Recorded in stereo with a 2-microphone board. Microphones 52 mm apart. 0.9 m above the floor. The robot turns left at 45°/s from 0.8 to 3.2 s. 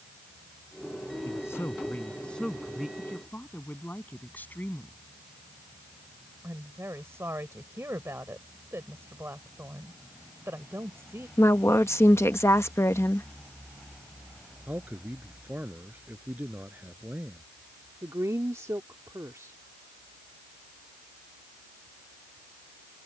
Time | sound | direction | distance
1.2 | a man speaking | 65° left (ahead or behind) | ?
3.0 | a woman speaking | 45° left (ahead or behind) | ?
6.4 | a woman speaking | 55° right (ahead or behind) | ?
11.4 | a woman speaking | 55° left (ahead or behind) | ?
14.7 | a man speaking | 35° right (ahead or behind) | ?
18.0 | a woman speaking | 80° right | ?